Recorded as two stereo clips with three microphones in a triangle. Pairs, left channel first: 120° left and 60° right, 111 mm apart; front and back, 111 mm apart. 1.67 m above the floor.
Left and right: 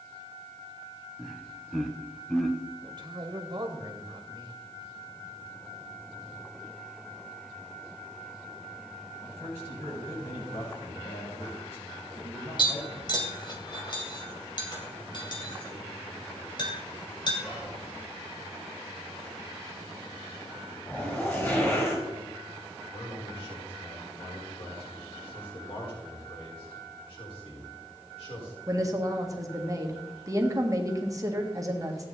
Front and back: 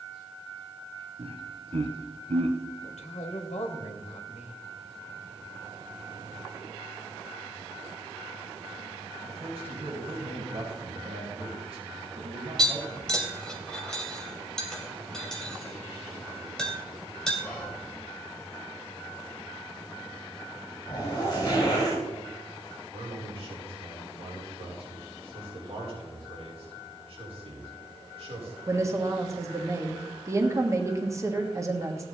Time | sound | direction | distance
1.2 | laughter | 150° right | 1.1 m
2.8 | a man speaking | 10° right | 1.6 m
9.2 | a man speaking | 145° left | 7.5 m
12.6 | tapping | 85° left | 2.5 m
17.4 | whispering | 75° left | 5 m
20.9 | a zipper | 50° left | 5.5 m
22.9 | a man speaking | 155° left | 5.5 m
28.7 | a woman speaking | 120° right | 1.6 m